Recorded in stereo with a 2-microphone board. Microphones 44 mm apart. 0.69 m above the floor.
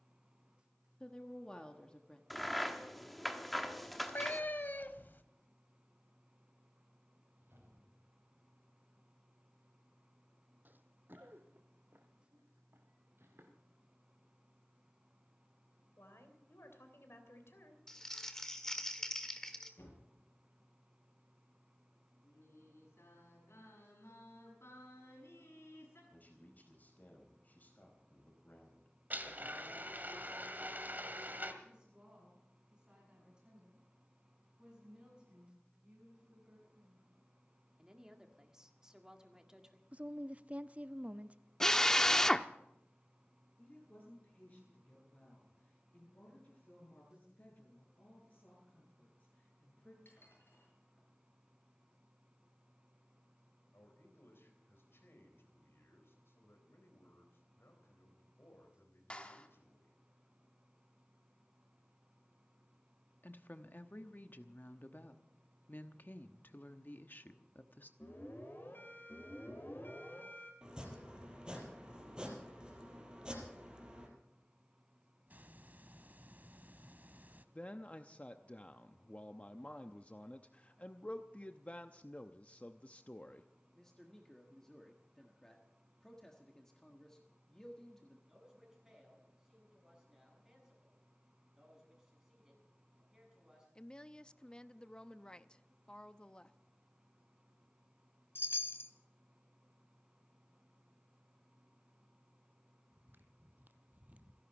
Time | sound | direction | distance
1.0 | a woman speaking | 20° left (ahead or behind) | 1.1 m
2.3 | a crack | centre (ahead or behind) | 1.2 m
3.8 | a cat meowing | 50° left (ahead or behind) | 1.0 m
7.4 | a whoosh | 70° right (ahead or behind) | 4.5 m
10.7 | running footsteps | 45° right (ahead or behind) | 1.2 m
16.0 | a woman speaking | 75° left (ahead or behind) | 3 m
17.9 | crumpling | 10° left (ahead or behind) | 1.6 m
19.8 | a thud | 65° left (ahead or behind) | 5.5 m
22.2 | singing | 80° left | 6 m
26.1 | a man speaking | 45° left (ahead or behind) | 4.5 m
29.1 | a blender | 45° right (ahead or behind) | 1.8 m
31.6 | a woman speaking | 20° right (ahead or behind) | 7 m
37.8 | a woman speaking | 15° right (ahead or behind) | 1.7 m
39.9 | a woman speaking | 35° right (ahead or behind) | 0.5 m
41.6 | a drill | 10° left (ahead or behind) | 0.5 m
43.6 | a woman speaking | 35° left (ahead or behind) | 9.5 m
50.0 | dishes clattering | 55° left (ahead or behind) | 7.5 m
53.7 | a man speaking | 65° left (ahead or behind) | 4 m
59.1 | a clap | 25° left (ahead or behind) | 1.5 m
63.2 | a woman speaking | 45° left (ahead or behind) | 1.0 m
68.0 | an alarm | 55° left (ahead or behind) | 4 m
70.6 | chopping | 20° right (ahead or behind) | 3.5 m
75.3 | a hiss | 45° right (ahead or behind) | 0.8 m
77.5 | a man speaking | 35° left (ahead or behind) | 0.6 m
83.8 | a man speaking | 10° left (ahead or behind) | 1.6 m
88.3 | a man speaking | 15° right (ahead or behind) | 7 m
93.8 | a woman speaking | 20° left (ahead or behind) | 0.5 m
98.3 | a chime | 65° left (ahead or behind) | 0.9 m
102.9 | footsteps | 55° right (ahead or behind) | 1.3 m